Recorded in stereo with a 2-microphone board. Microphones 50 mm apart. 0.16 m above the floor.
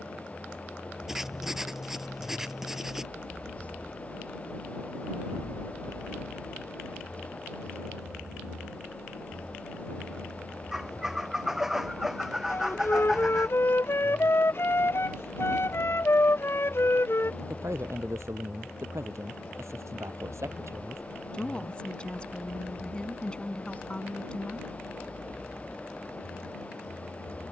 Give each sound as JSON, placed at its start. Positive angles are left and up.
{"t": 1.1, "sound": "writing", "side_deg": -10}
{"t": 5.2, "sound": "an explosion", "side_deg": -35}
{"t": 10.7, "sound": "a squeak", "side_deg": -10}
{"t": 12.5, "sound": "a flute", "side_deg": 55}
{"t": 17.4, "sound": "a man speaking", "side_deg": -70}
{"t": 21.3, "sound": "a woman speaking", "side_deg": 20}